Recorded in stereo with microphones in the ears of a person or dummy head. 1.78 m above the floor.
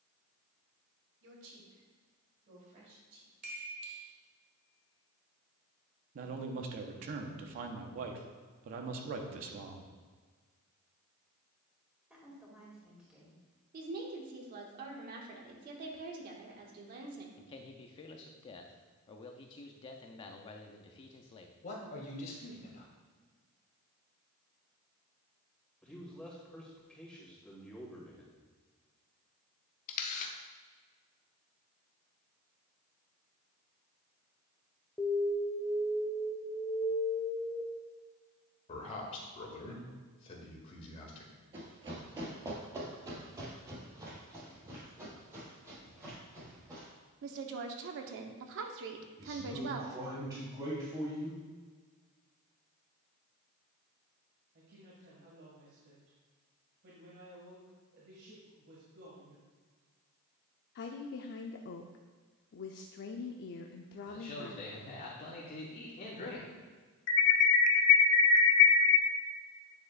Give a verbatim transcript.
Your cheek, your fresh cheek. Not only must I return to find my wife, but I must right this wrong. That was the wise thing to do. These naked sea slugs are hermaphrodites, yet they pair together, as do land snakes. And can he be fearless of death, or will he choose death in battle rather than defeat in slavery? What are you disputing about? But he was less perspicacious than the older man. Perhaps, brother, said the ecclesiastic. Mister George Cheverton of High Street, Tunbridge Wells. Is no crime too great for you? I cannot tell how long I slept, but when I awoke, the ship was gone. Hiding behind the oak, with straining ear and throbbing heart. Children's Day, okay? I have plenty to eat and drink.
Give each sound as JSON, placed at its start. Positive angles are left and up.
{"t": 1.2, "sound": "a woman speaking", "side_deg": -75, "distance_m": 3.0}
{"t": 3.4, "sound": "a chime", "side_deg": -50, "distance_m": 1.2}
{"t": 6.2, "sound": "a man speaking", "side_deg": -40, "distance_m": 0.9}
{"t": 12.1, "sound": "a woman speaking", "side_deg": -5, "distance_m": 2.5}
{"t": 13.7, "sound": "a woman speaking", "side_deg": -50, "distance_m": 1.6}
{"t": 17.4, "sound": "a man speaking", "side_deg": 25, "distance_m": 0.6}
{"t": 21.6, "sound": "a man speaking", "side_deg": 40, "distance_m": 3.0}
{"t": 25.8, "sound": "a man speaking", "side_deg": 0, "distance_m": 2.0}
{"t": 29.9, "sound": "a camera shutter", "side_deg": 40, "distance_m": 0.9}
{"t": 35.0, "sound": "an alarm", "side_deg": 10, "distance_m": 1.1}
{"t": 38.7, "sound": "a man speaking", "side_deg": 35, "distance_m": 2.0}
{"t": 41.5, "sound": "running footsteps", "side_deg": -20, "distance_m": 1.9}
{"t": 47.2, "sound": "a woman speaking", "side_deg": -65, "distance_m": 1.0}
{"t": 49.2, "sound": "a man speaking", "side_deg": -20, "distance_m": 3.0}
{"t": 54.5, "sound": "a woman speaking", "side_deg": -60, "distance_m": 1.9}
{"t": 60.8, "sound": "a woman speaking", "side_deg": 60, "distance_m": 0.6}
{"t": 64.1, "sound": "a man speaking", "side_deg": 40, "distance_m": 1.2}
{"t": 67.1, "sound": "an alarm", "side_deg": 50, "distance_m": 0.8}